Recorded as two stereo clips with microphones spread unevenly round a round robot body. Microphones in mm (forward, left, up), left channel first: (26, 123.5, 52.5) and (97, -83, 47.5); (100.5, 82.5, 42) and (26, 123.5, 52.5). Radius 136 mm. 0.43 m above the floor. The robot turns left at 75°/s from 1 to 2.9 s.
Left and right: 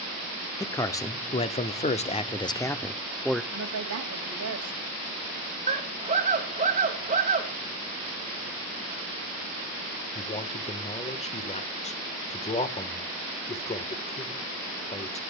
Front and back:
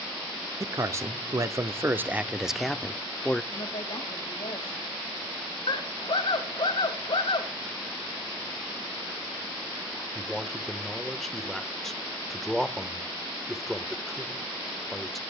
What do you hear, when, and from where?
0.6 s a man speaking: 170° left, 0.9 m; by 3.4 s 25° left, 0.9 m
3.5 s a woman speaking: 75° right, 2.5 m
5.7 s a scream: 15° right, 3 m
10.2 s a man speaking: 55° left, 1.7 m